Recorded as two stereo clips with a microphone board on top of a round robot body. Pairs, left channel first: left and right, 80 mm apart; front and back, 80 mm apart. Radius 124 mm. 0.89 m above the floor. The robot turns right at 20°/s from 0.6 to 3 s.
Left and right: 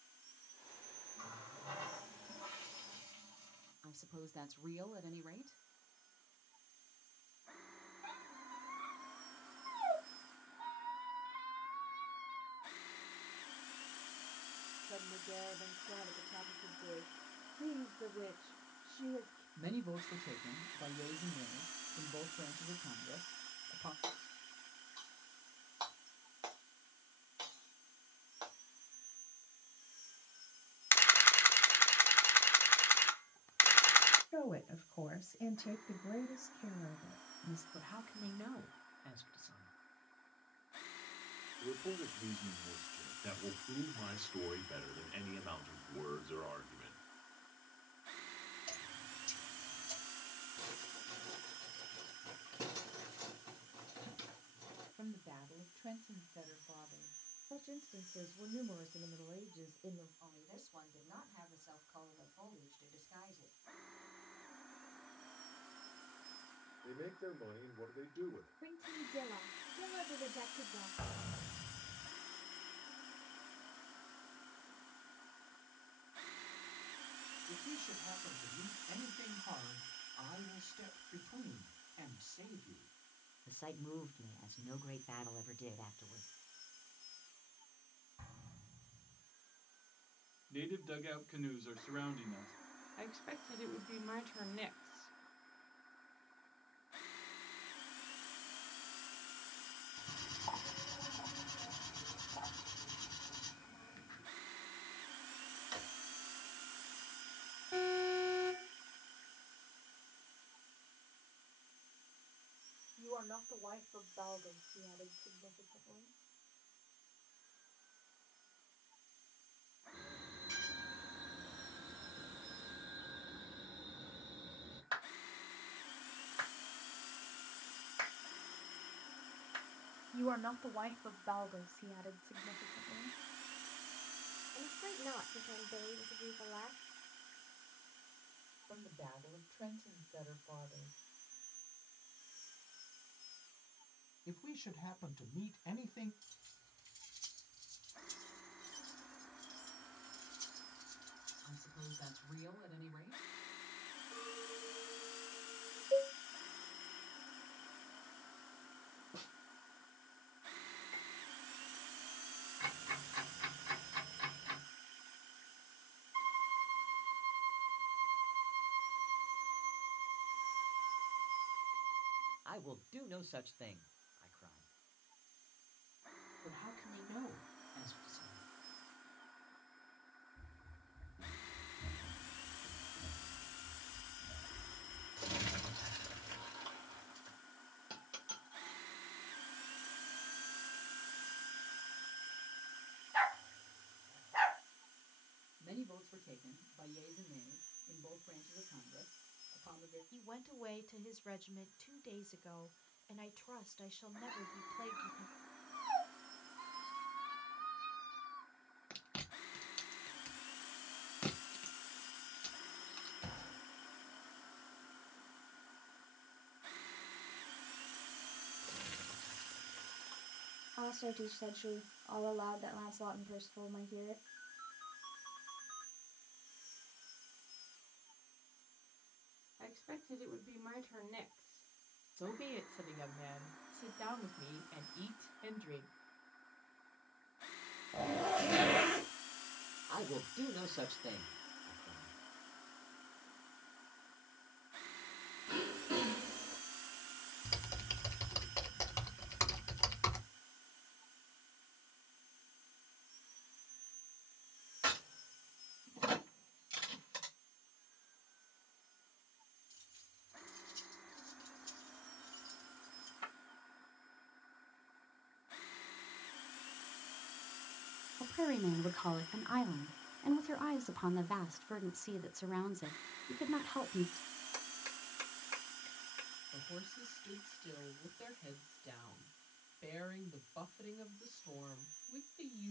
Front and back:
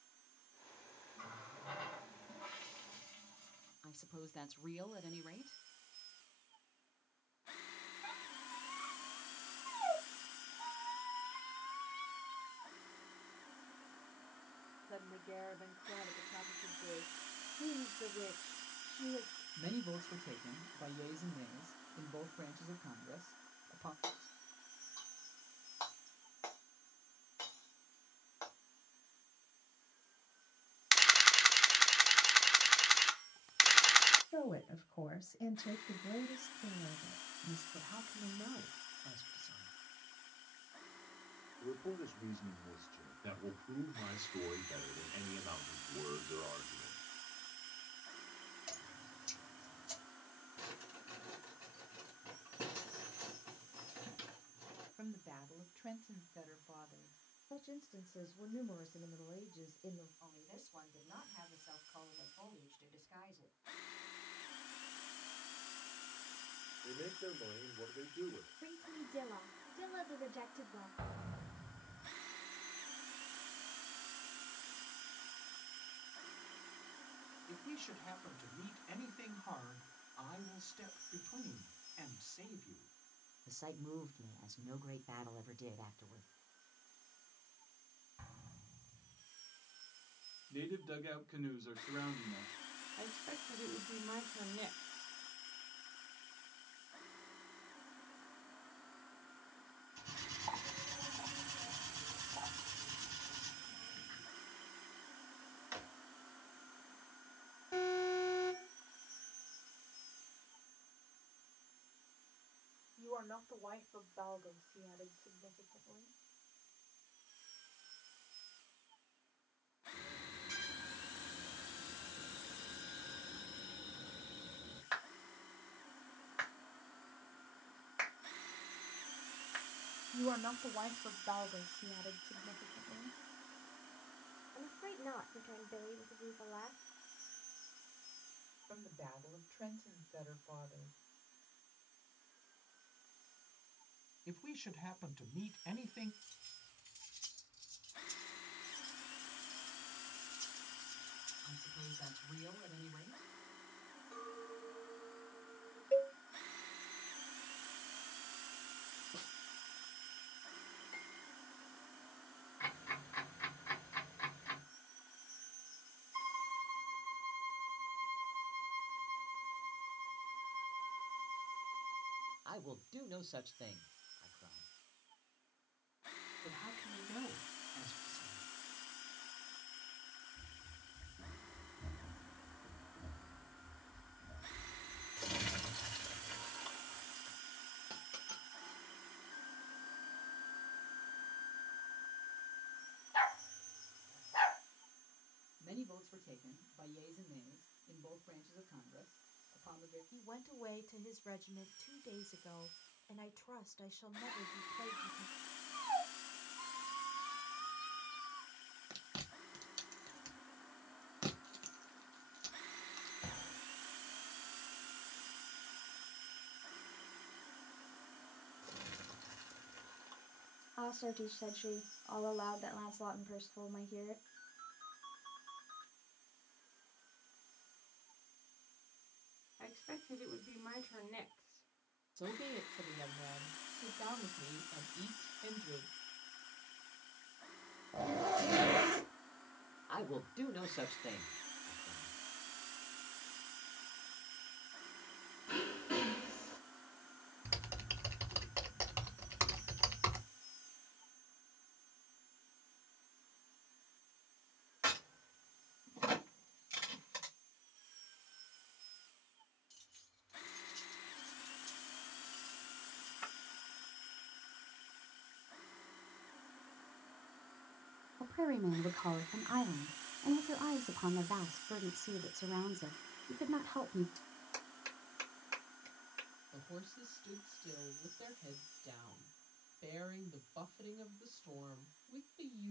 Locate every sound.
1.2 s a running tap: 110° right, 3 m; by 3.7 s 75° right, 3 m
3.8 s a woman speaking: 85° right, 0.8 m
8.0 s a squeak: 95° right, 1.7 m
14.9 s a woman speaking: 70° right, 1.5 m
19.6 s a man speaking: 135° right, 0.6 m
24.0 s hammering: 55° right, 1.1 m
30.9 s a camera shutter: 90° left, 0.5 m
34.3 s a woman speaking: 35° left, 0.7 m
37.7 s a man speaking: 155° right, 1.0 m
41.6 s a man speaking: 20° right, 1.3 m
43.2 s a man speaking: 165° right, 1.5 m
48.7 s dripping: 100° right, 1.5 m
50.6 s a drawer: 120° right, 3.5 m
55.0 s a woman speaking: 105° right, 1.0 m
57.5 s a woman speaking: 40° right, 0.7 m
60.2 s a woman speaking: 125° right, 3.5 m
66.8 s a man speaking: 120° right, 1.9 m
68.6 s a woman speaking: 120° right, 1.8 m
71.0 s an explosion: 155° left, 1.6 m
77.5 s a woman speaking: 85° right, 2.5 m
83.5 s a man speaking: 150° left, 0.7 m
88.2 s an explosion: 125° right, 3.5 m
90.5 s a man speaking: 165° right, 1.4 m
93.0 s a woman speaking: 175° right, 0.9 m
100.0 s cutlery clinking: 130° left, 0.7 m
105.7 s a drawer: 120° right, 0.7 m
107.7 s an alarm: 35° right, 1.8 m
113.0 s a woman speaking: 115° right, 2.5 m
119.9 s a bell: 130° right, 1.5 m
124.9 s a clap: 105° right, 3 m
130.1 s a woman speaking: 150° right, 0.8 m
134.6 s a woman speaking: 15° left, 0.9 m
138.7 s a woman speaking: 120° right, 3 m
144.3 s a woman speaking: 85° left, 0.7 m
146.2 s keys jangling: 120° right, 3 m
151.4 s a woman speaking: 115° right, 3 m
154.1 s a clink: 80° right, 2.5 m
155.9 s a cowbell: 65° right, 0.7 m
159.1 s a snare drum: 145° right, 0.9 m
160.9 s a piano: 35° right, 0.6 m
162.6 s ticking: 60° right, 1.9 m
166.1 s a violin: 135° right, 1.9 m
172.4 s a man speaking: 155° right, 0.6 m
176.4 s a man speaking: 85° right, 2 m
180.4 s running footsteps: 105° right, 1.1 m; by 185.1 s 125° right, 3 m
185.2 s crumpling: 85° right, 2.5 m
187.9 s a dropped coin: 125° right, 1.7 m
189.3 s a flute: 120° right, 1.5 m
193.1 s a dog barking: 25° right, 1.4 m
195.6 s a man speaking: 135° right, 1.3 m
200.1 s a woman speaking: 15° left, 0.9 m
204.3 s a squeak: 135° right, 0.9 m
208.9 s chewing: 160° left, 1.1 m
213.2 s a gunshot: 45° right, 1.6 m
218.6 s crumpling: 170° left, 1.1 m
220.8 s a woman speaking: 75° right, 1.3 m
224.2 s a ringtone: 145° right, 1.4 m
229.6 s a woman speaking: 70° right, 2.5 m
232.2 s a woman speaking: 160° right, 1.0 m
237.9 s a zipper: 160° right, 1.3 m
239.9 s a man speaking: 70° right, 1.5 m
245.5 s throat clearing: 75° right, 2.0 m
247.4 s typing on a keyboard: 135° left, 0.9 m
254.8 s a crack: 125° right, 2.0 m
259.7 s keys jangling: 85° right, 2 m
263.2 s breaking glass: 75° right, 2.5 m
268.2 s a woman speaking: 175° right, 0.7 m
274.1 s a clap: 135° right, 2.5 m
276.5 s a woman speaking: 170° left, 1.6 m